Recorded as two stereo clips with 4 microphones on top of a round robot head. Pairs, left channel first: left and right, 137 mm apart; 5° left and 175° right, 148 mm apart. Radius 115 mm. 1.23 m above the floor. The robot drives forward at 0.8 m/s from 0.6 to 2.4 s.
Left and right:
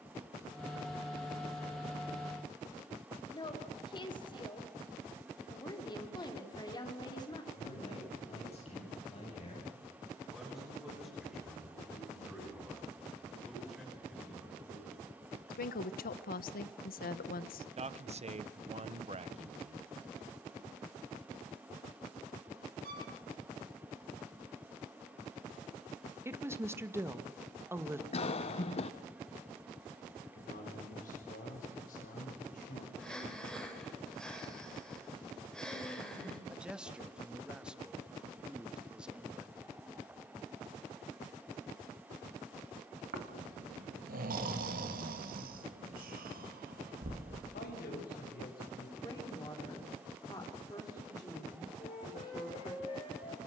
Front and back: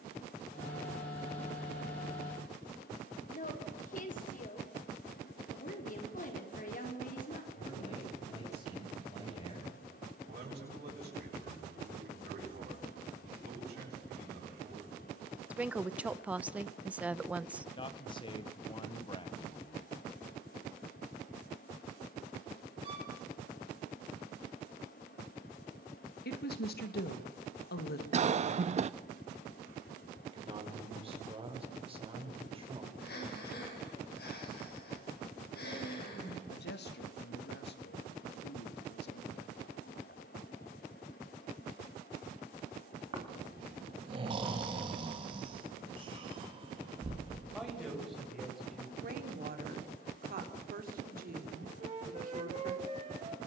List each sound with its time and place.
3.3 s a woman speaking: 35° left, 3.5 m
5.5 s a woman speaking: 30° left, 4 m
7.5 s a man speaking: 50° left, 8.5 m
10.3 s a man speaking: 175° right, 9 m
15.5 s a woman speaking: 100° left, 1.0 m
17.8 s a man speaking: 55° right, 1.1 m
22.8 s a violin: 115° right, 7 m
26.2 s a woman speaking: 15° right, 1.7 m
28.1 s a cough: 140° left, 0.6 m
30.3 s a man speaking: 130° left, 6 m
33.0 s breathing: 5° left, 6.5 m
36.5 s a man speaking: 5° right, 1.8 m
43.1 s snoring: 115° right, 2 m
47.5 s a man speaking: 95° left, 6 m
49.0 s a woman speaking: 160° left, 4 m
51.8 s a flute: 140° left, 6.5 m